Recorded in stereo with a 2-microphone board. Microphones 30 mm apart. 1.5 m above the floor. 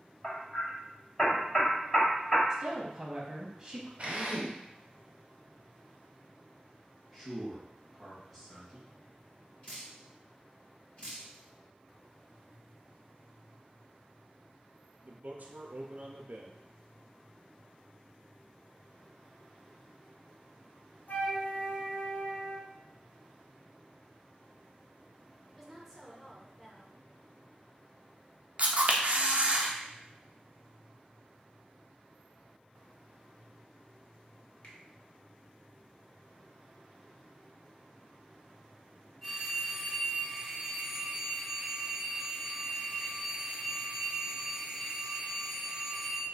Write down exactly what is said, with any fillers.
Still, however, she... Sure, Carl assented. The books were open on the bed.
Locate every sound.
0.2 s hammering: 15° left (ahead or behind), 1.8 m
2.5 s a woman speaking: 10° right (ahead or behind), 0.7 m
4.0 s a drill: 45° right (ahead or behind), 0.9 m
7.1 s a man speaking: centre (ahead or behind), 1.5 m
9.6 s dripping: 35° left (ahead or behind), 1.7 m
15.0 s a man speaking: 60° right (ahead or behind), 0.5 m
21.1 s a flute: 65° left (ahead or behind), 0.7 m
25.5 s a woman speaking: centre (ahead or behind), 0.9 m
28.6 s a camera shutter: 45° right (ahead or behind), 0.5 m
34.6 s a finger snap: 50° left (ahead or behind), 1.1 m
39.2 s a phone ringing: 10° left (ahead or behind), 1.9 m